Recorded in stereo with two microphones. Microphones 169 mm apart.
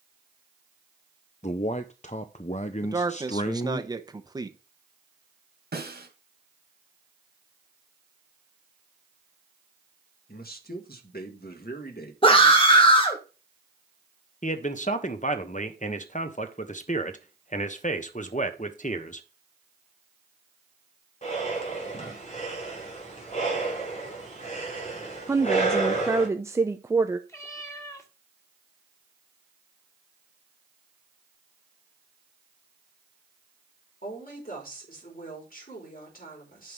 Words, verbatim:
The white-topped wagon's The darkness string... was not yet complete. You must steal this babe this very day. He had been sobbing violently in his conflict with the spirit, and his face was wet with tears. Hundreds in a crowded city quarter. Only thus is the will truly autonomous.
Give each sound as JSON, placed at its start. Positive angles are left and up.
{"t": 1.4, "sound": "a man speaking", "side_deg": 45, "distance_m": 0.6}
{"t": 2.8, "sound": "a man speaking", "side_deg": -25, "distance_m": 0.9}
{"t": 5.7, "sound": "a snare drum", "side_deg": -75, "distance_m": 2.5}
{"t": 10.3, "sound": "a man speaking", "side_deg": 65, "distance_m": 1.9}
{"t": 12.2, "sound": "a scream", "side_deg": 30, "distance_m": 1.3}
{"t": 14.4, "sound": "a man speaking", "side_deg": 45, "distance_m": 1.2}
{"t": 21.2, "sound": "breathing", "side_deg": 45, "distance_m": 3.5}
{"t": 25.3, "sound": "a woman speaking", "side_deg": -15, "distance_m": 0.7}
{"t": 27.3, "sound": "a cat meowing", "side_deg": 15, "distance_m": 1.7}
{"t": 34.0, "sound": "a woman speaking", "side_deg": 60, "distance_m": 5.0}